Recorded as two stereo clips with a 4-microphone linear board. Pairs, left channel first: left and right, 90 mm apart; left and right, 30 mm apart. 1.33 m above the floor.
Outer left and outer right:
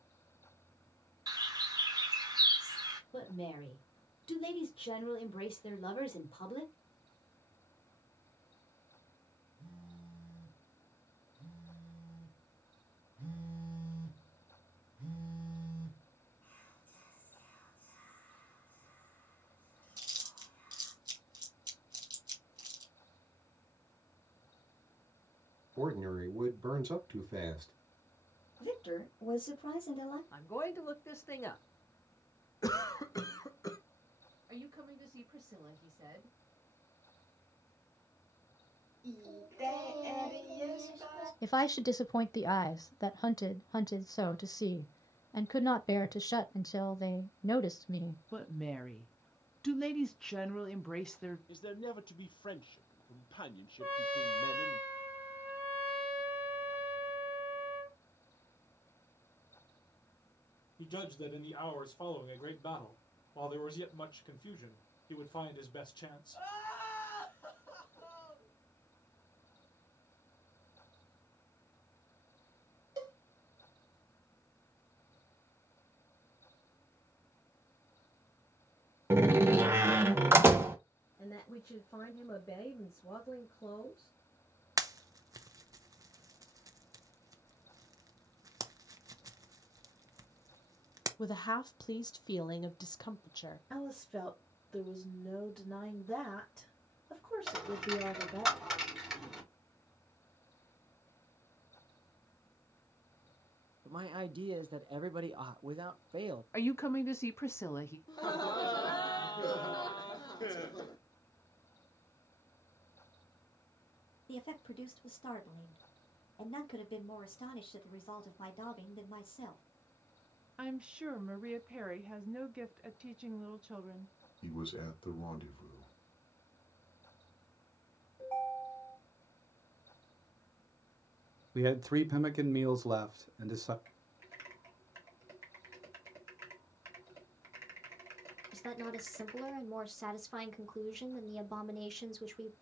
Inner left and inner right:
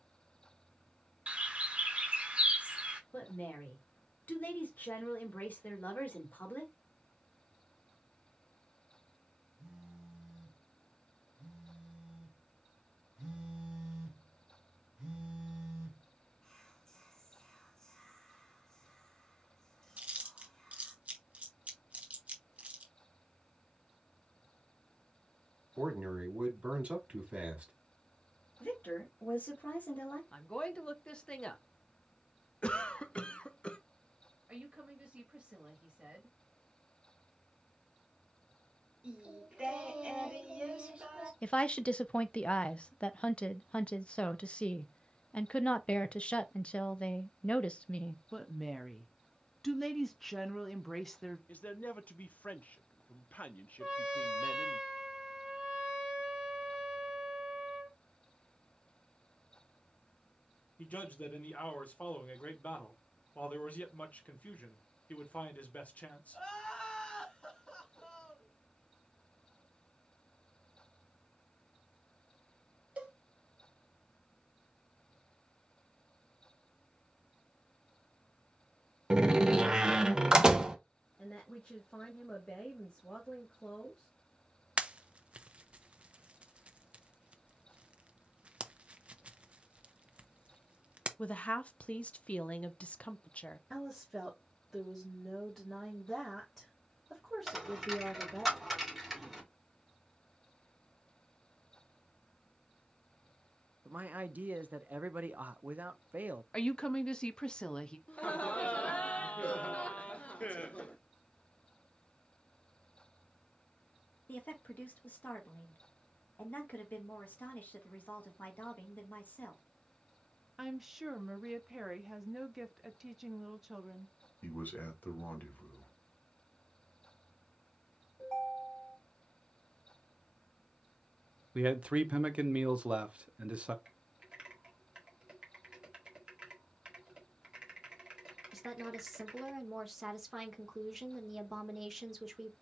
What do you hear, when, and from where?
1.3 s a bird: 45° right (ahead or behind), 1.8 m
3.1 s a woman speaking: 85° left, 1.9 m
9.6 s a phone buzzing: 20° right (ahead or behind), 2.5 m
16.4 s whispering: 15° left (ahead or behind), 1.2 m
20.0 s chewing: 50° right (ahead or behind), 2 m
25.8 s a man speaking: 50° right (ahead or behind), 2.5 m
28.6 s a woman speaking: 85° left, 2 m
30.3 s a woman speaking: 30° left (ahead or behind), 0.9 m
32.6 s a cough: 40° left (ahead or behind), 0.5 m
34.5 s a woman speaking: 45° right (ahead or behind), 2 m
39.0 s singing: 35° right (ahead or behind), 2.5 m
41.4 s a woman speaking: 40° left (ahead or behind), 0.6 m
48.3 s a woman speaking: 5° left (ahead or behind), 0.7 m
51.5 s a man speaking: 60° left (ahead or behind), 0.7 m
53.8 s a trumpet: 25° right (ahead or behind), 1.3 m
60.8 s a man speaking: 55° left (ahead or behind), 1.2 m
66.3 s crying: 25° left (ahead or behind), 3.5 m
73.0 s a cowbell: 45° right (ahead or behind), 1.4 m
79.1 s a door slam: 25° right (ahead or behind), 0.9 m
81.2 s a woman speaking: 30° left (ahead or behind), 1.3 m
84.8 s a pop: 40° right (ahead or behind), 0.6 m
91.2 s a woman speaking: 50° left (ahead or behind), 0.5 m
93.7 s a woman speaking: 10° left (ahead or behind), 1.7 m
97.5 s a dropped coin: 5° right (ahead or behind), 2.5 m
103.8 s a man speaking: 65° right (ahead or behind), 0.5 m
106.5 s a woman speaking: 30° left (ahead or behind), 0.6 m
108.1 s laughter: 50° left (ahead or behind), 1.0 m
114.3 s a woman speaking: 75° left (ahead or behind), 1.6 m
120.6 s a woman speaking: 10° right (ahead or behind), 0.9 m
124.4 s a man speaking: 70° left (ahead or behind), 1.4 m
128.2 s a ringtone: 15° left (ahead or behind), 3 m
131.6 s a man speaking: 40° right (ahead or behind), 0.6 m
133.8 s typing on a keyboard: 35° right (ahead or behind), 1.7 m
138.5 s a woman speaking: centre (ahead or behind), 1.1 m